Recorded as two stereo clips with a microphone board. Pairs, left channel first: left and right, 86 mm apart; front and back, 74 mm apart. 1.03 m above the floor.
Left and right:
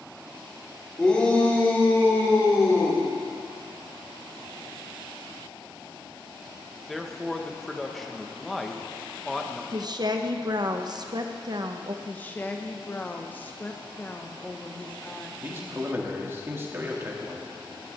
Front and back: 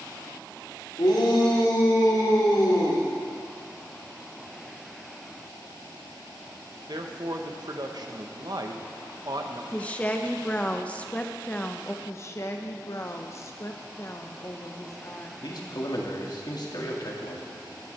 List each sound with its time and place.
1.0 s a shout: 10° left, 3 m; by 3.0 s 35° left, 4 m
6.9 s a man speaking: 175° left, 1.0 m
9.7 s a woman speaking: 70° right, 0.9 m
12.1 s a woman speaking: 25° left, 1.0 m
15.4 s a man speaking: 25° right, 1.9 m